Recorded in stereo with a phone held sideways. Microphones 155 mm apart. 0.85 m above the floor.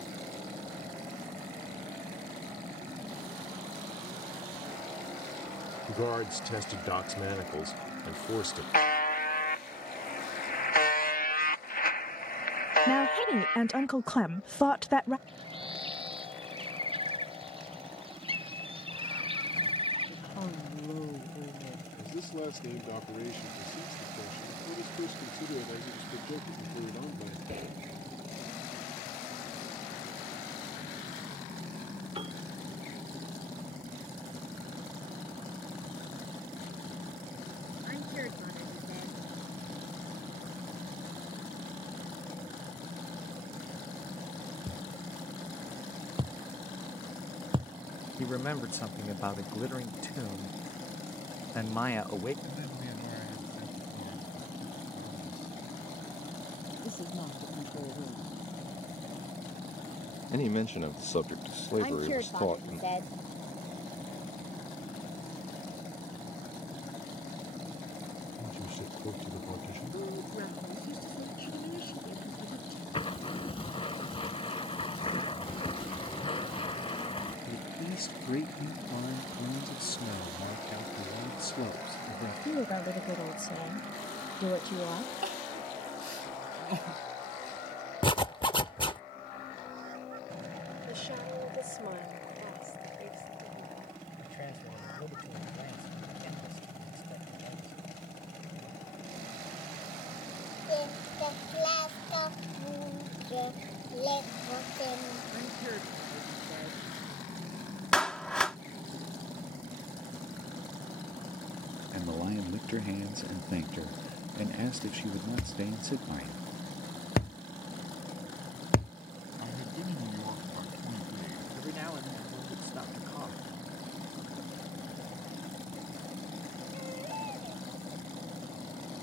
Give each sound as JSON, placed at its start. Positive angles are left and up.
{"t": 5.9, "sound": "a man speaking", "side_deg": 30}
{"t": 8.7, "sound": "a buzzer", "side_deg": 65}
{"t": 12.9, "sound": "a woman speaking", "side_deg": 5}
{"t": 15.3, "sound": "a bird", "side_deg": -35}
{"t": 20.1, "sound": "a woman speaking", "side_deg": 35}
{"t": 22.0, "sound": "a man speaking", "side_deg": 55}
{"t": 27.5, "sound": "knocking", "side_deg": -45}
{"t": 32.1, "sound": "a piano", "side_deg": -35}
{"t": 37.9, "sound": "a woman speaking", "side_deg": -65}
{"t": 44.7, "sound": "a thud", "side_deg": -30}
{"t": 48.2, "sound": "a man speaking", "side_deg": 15}
{"t": 52.4, "sound": "a man speaking", "side_deg": 80}
{"t": 56.8, "sound": "a woman speaking", "side_deg": 35}
{"t": 60.3, "sound": "a man speaking", "side_deg": 45}
{"t": 61.8, "sound": "a woman speaking", "side_deg": 40}
{"t": 68.4, "sound": "a man speaking", "side_deg": 40}
{"t": 69.9, "sound": "a woman speaking", "side_deg": 70}
{"t": 72.9, "sound": "writing", "side_deg": 35}
{"t": 77.5, "sound": "a man speaking", "side_deg": 70}
{"t": 82.5, "sound": "a woman speaking", "side_deg": 30}
{"t": 85.2, "sound": "crying", "side_deg": -65}
{"t": 88.0, "sound": "a zipper", "side_deg": 30}
{"t": 90.9, "sound": "a woman speaking", "side_deg": -60}
{"t": 94.2, "sound": "a man speaking", "side_deg": 65}
{"t": 100.7, "sound": "singing", "side_deg": 35}
{"t": 105.3, "sound": "a woman speaking", "side_deg": -75}
{"t": 107.9, "sound": "a clap", "side_deg": 5}
{"t": 111.9, "sound": "a man speaking", "side_deg": -60}
{"t": 115.4, "sound": "a thud", "side_deg": 70}
{"t": 119.4, "sound": "a man speaking", "side_deg": -55}
{"t": 121.6, "sound": "a man speaking", "side_deg": -10}
{"t": 126.7, "sound": "a baby crying", "side_deg": -40}